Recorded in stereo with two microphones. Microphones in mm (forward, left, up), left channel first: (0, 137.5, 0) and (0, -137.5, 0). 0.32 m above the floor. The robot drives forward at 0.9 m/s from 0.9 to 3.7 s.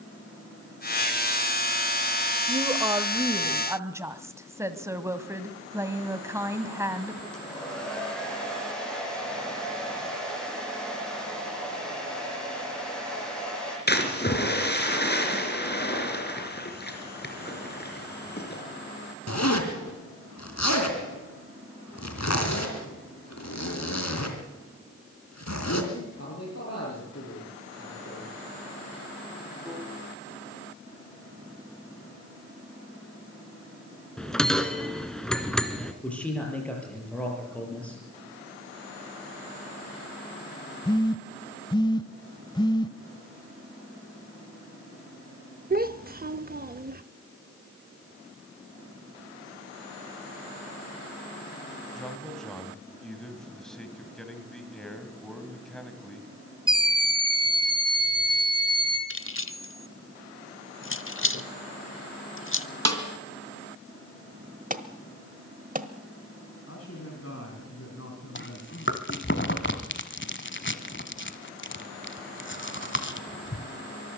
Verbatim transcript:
"You are really unjust," said Sir Wilfrid, laying a kind hand. Would she not make up to him for all her coldness? Jean Valjean, either for the sake of getting the air or mechanically,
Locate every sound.
2.5 s a woman speaking: 20° right (ahead or behind), 0.9 m; by 7.2 s 10° right (ahead or behind), 1.6 m
7.3 s a hair dryer: 5° left (ahead or behind), 9.5 m
13.9 s a splash: 35° left (ahead or behind), 3.5 m
19.3 s a zipper: 65° left (ahead or behind), 3.5 m
25.9 s a man speaking: 50° left (ahead or behind), 8 m
29.6 s a piano: 10° right (ahead or behind), 4.5 m
34.2 s a bell: centre (ahead or behind), 1.7 m
36.0 s a man speaking: 5° left (ahead or behind), 7 m
40.9 s a phone buzzing: 15° left (ahead or behind), 0.7 m
45.7 s a child speaking: 30° right (ahead or behind), 0.5 m
52.0 s a man speaking: centre (ahead or behind), 2.5 m
56.7 s a scream: 15° right (ahead or behind), 3.5 m
59.1 s keys jangling: 45° left (ahead or behind), 0.8 m
62.9 s a snare drum: 60° right (ahead or behind), 2 m
64.7 s an alarm: 30° right (ahead or behind), 1.2 m
66.7 s a man speaking: 55° left (ahead or behind), 3.5 m
68.3 s chewing: 40° left (ahead or behind), 1.3 m